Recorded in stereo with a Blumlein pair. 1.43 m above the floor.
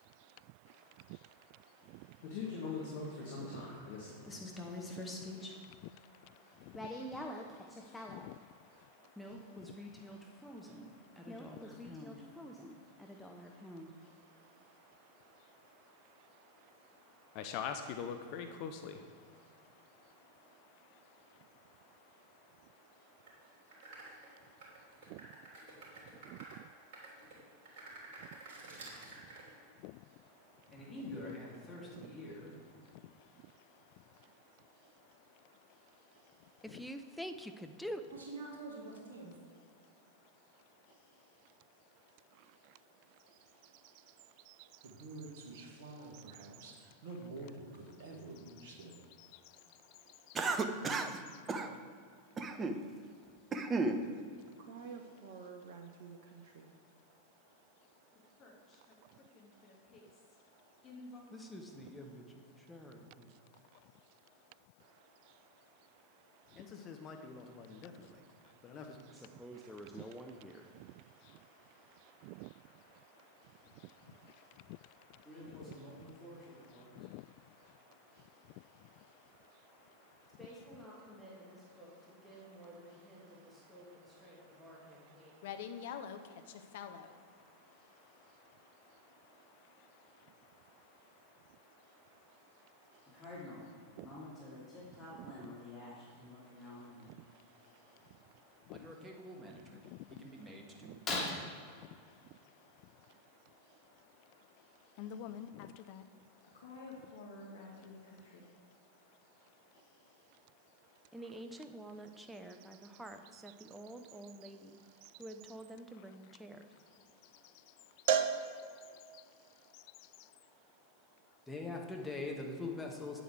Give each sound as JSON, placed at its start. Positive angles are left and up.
{"t": 2.2, "sound": "a man speaking", "azimuth_deg": 50, "distance_m": 1.9}
{"t": 4.2, "sound": "a woman speaking", "azimuth_deg": 10, "distance_m": 2.0}
{"t": 6.8, "sound": "a woman speaking", "azimuth_deg": 5, "distance_m": 0.8}
{"t": 9.2, "sound": "a woman speaking", "azimuth_deg": 5, "distance_m": 1.1}
{"t": 11.3, "sound": "a woman speaking", "azimuth_deg": 5, "distance_m": 0.7}
{"t": 17.4, "sound": "a man speaking", "azimuth_deg": 45, "distance_m": 0.6}
{"t": 23.3, "sound": "typing on a keyboard", "azimuth_deg": -45, "distance_m": 3.5}
{"t": 28.5, "sound": "scissors", "azimuth_deg": -55, "distance_m": 2.5}
{"t": 30.7, "sound": "a man speaking", "azimuth_deg": 15, "distance_m": 3.5}
{"t": 36.6, "sound": "a woman speaking", "azimuth_deg": 0, "distance_m": 0.6}
{"t": 38.1, "sound": "a woman speaking", "azimuth_deg": -65, "distance_m": 2.5}
{"t": 44.8, "sound": "a man speaking", "azimuth_deg": -55, "distance_m": 1.9}
{"t": 50.4, "sound": "a cough", "azimuth_deg": -20, "distance_m": 0.8}
{"t": 54.5, "sound": "a woman speaking", "azimuth_deg": -55, "distance_m": 0.8}
{"t": 58.1, "sound": "a woman speaking", "azimuth_deg": 30, "distance_m": 2.5}
{"t": 61.3, "sound": "a man speaking", "azimuth_deg": 5, "distance_m": 1.3}
{"t": 66.5, "sound": "a man speaking", "azimuth_deg": 30, "distance_m": 1.2}
{"t": 69.1, "sound": "a man speaking", "azimuth_deg": 5, "distance_m": 0.7}
{"t": 75.2, "sound": "a man speaking", "azimuth_deg": 5, "distance_m": 4.0}
{"t": 80.3, "sound": "a woman speaking", "azimuth_deg": 0, "distance_m": 2.5}
{"t": 85.4, "sound": "a woman speaking", "azimuth_deg": 55, "distance_m": 0.8}
{"t": 93.1, "sound": "a man speaking", "azimuth_deg": 20, "distance_m": 3.0}
{"t": 98.7, "sound": "a man speaking", "azimuth_deg": -20, "distance_m": 1.6}
{"t": 101.1, "sound": "breaking glass", "azimuth_deg": 25, "distance_m": 2.0}
{"t": 105.0, "sound": "a woman speaking", "azimuth_deg": 45, "distance_m": 0.6}
{"t": 106.4, "sound": "a woman speaking", "azimuth_deg": 65, "distance_m": 1.5}
{"t": 111.1, "sound": "a woman speaking", "azimuth_deg": -5, "distance_m": 0.8}
{"t": 118.1, "sound": "a cowbell", "azimuth_deg": -50, "distance_m": 0.6}
{"t": 121.5, "sound": "a man speaking", "azimuth_deg": 10, "distance_m": 1.5}